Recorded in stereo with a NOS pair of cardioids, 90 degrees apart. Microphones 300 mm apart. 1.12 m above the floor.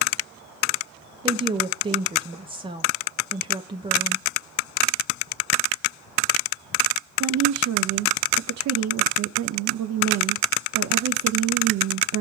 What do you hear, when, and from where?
1.2 s a woman speaking: 20° right, 0.7 m
7.2 s a woman speaking: 60° right, 0.6 m